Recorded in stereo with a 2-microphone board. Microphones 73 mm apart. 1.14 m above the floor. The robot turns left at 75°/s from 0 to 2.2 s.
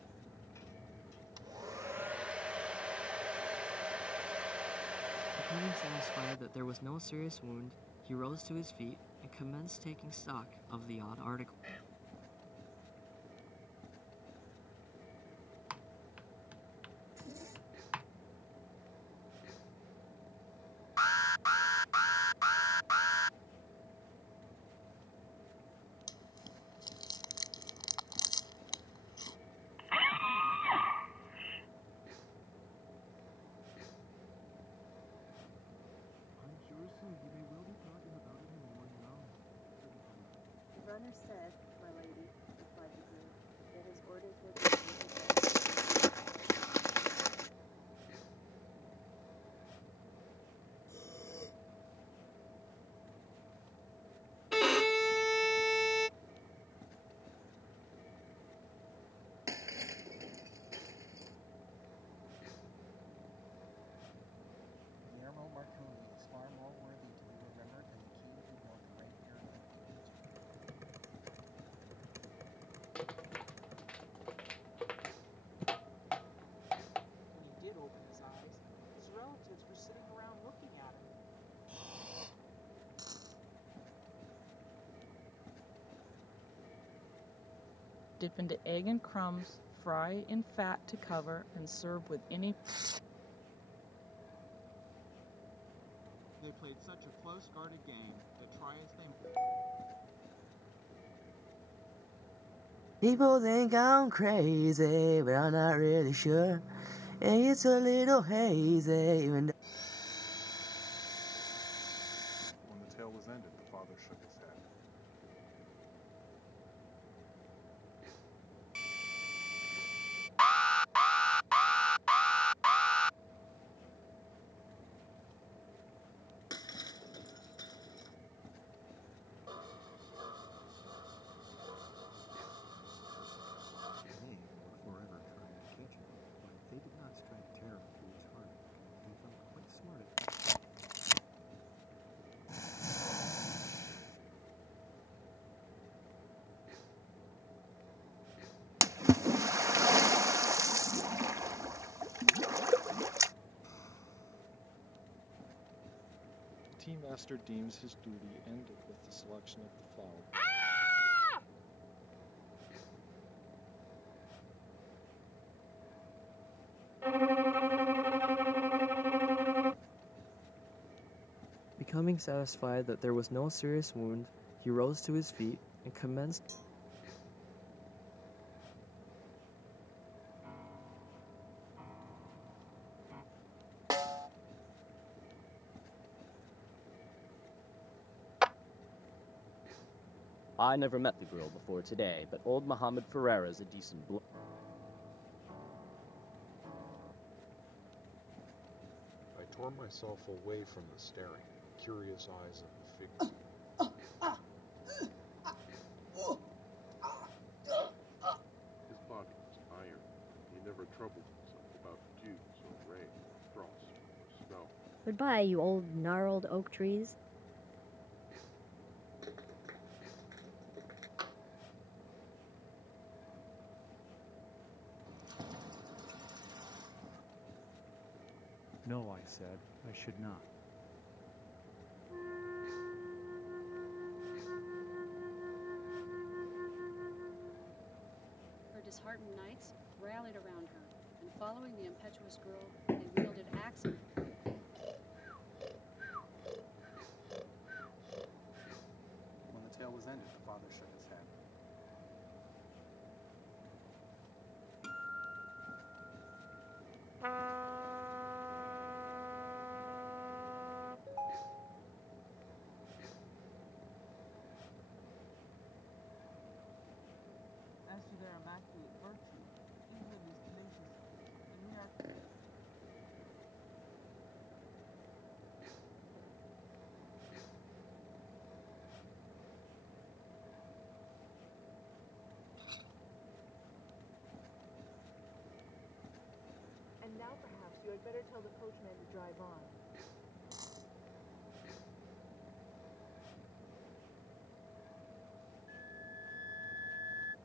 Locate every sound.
1.4 s a hair dryer: 100° right; by 6.4 s 160° right
5.4 s a man speaking: 10° left (ahead or behind)
11.6 s whispering: 5° left (ahead or behind)
15.7 s typing on a keyboard: 20° right (ahead or behind)
17.1 s a zipper: 45° right (ahead or behind)
21.0 s an alarm: 50° left (ahead or behind)
26.1 s chewing: 70° left (ahead or behind)
29.8 s a scream: 10° right (ahead or behind)
36.4 s a man speaking: 10° right (ahead or behind)
40.7 s a woman speaking: 40° left (ahead or behind)
44.6 s a crack: 40° left (ahead or behind)
50.9 s breathing: 40° left (ahead or behind)
54.5 s a violin: centre (ahead or behind)
59.5 s breaking glass: 45° right (ahead or behind)
65.0 s a man speaking: 75° right (ahead or behind)
70.2 s typing on a keyboard: 40° right (ahead or behind)
73.0 s a rattle: 15° left (ahead or behind)
77.3 s a woman speaking: 75° left (ahead or behind)
81.7 s breathing: 20° right (ahead or behind)
83.0 s a dropped coin: 65° right (ahead or behind)
88.2 s a woman speaking: 60° left (ahead or behind)
92.7 s tearing paper: 75° right (ahead or behind)
96.4 s a woman speaking: 75° right (ahead or behind)
99.2 s a ringtone: 25° left (ahead or behind)
103.0 s singing: 50° right (ahead or behind)
109.6 s a blender: 75° left (ahead or behind)
112.6 s a man speaking: 50° left (ahead or behind)
118.8 s a drill: 10° right (ahead or behind)
120.4 s an alarm: 15° left (ahead or behind)
126.5 s breaking glass: 65° left (ahead or behind)
129.5 s dishes clattering: 85° right
134.1 s a man speaking: 40° left (ahead or behind)
140.2 s a camera shutter: 45° left (ahead or behind)
142.5 s an explosion: 45° left (ahead or behind)
148.8 s a splash: 45° right (ahead or behind)
153.6 s an explosion: 45° left (ahead or behind)
156.7 s a man speaking: 5° right (ahead or behind)
160.3 s a scream: 30° left (ahead or behind)
167.0 s a violin: 30° right (ahead or behind)
171.8 s a man speaking: 40° left (ahead or behind)
176.5 s a cowbell: 40° right (ahead or behind)
180.4 s a piano: 25° right (ahead or behind)
183.9 s a snare drum: 60° right (ahead or behind)
188.4 s a clap: 10° right (ahead or behind)
190.6 s a man speaking: 55° left (ahead or behind)
194.3 s a piano: 70° right (ahead or behind)
199.3 s a man speaking: 80° left
203.2 s a shout: 80° right
208.9 s a man speaking: 25° left (ahead or behind)
215.1 s a woman speaking: 30° right (ahead or behind)
219.2 s a rattle: 55° right (ahead or behind)
221.2 s tapping: 75° right (ahead or behind)
225.1 s keys jangling: 75° right (ahead or behind)
228.8 s a man speaking: 35° left (ahead or behind)
232.1 s a flute: 25° right (ahead or behind)
238.7 s a woman speaking: 5° left (ahead or behind)
242.9 s running footsteps: 35° left (ahead or behind); by 244.6 s 5° right (ahead or behind)
244.8 s snoring: 5° right (ahead or behind)
249.5 s a man speaking: 75° left (ahead or behind)
254.8 s a guitar: 5° right (ahead or behind)
257.2 s a trumpet: 30° right (ahead or behind)
261.1 s a ringtone: 70° right (ahead or behind)
267.9 s a woman speaking: 70° left (ahead or behind)
272.0 s a dropped coin: 60° right (ahead or behind)
282.6 s a clink: 85° right
287.0 s a woman speaking: 45° left (ahead or behind)
290.5 s a dropped coin: 65° right (ahead or behind)
295.7 s a flute: 55° right (ahead or behind)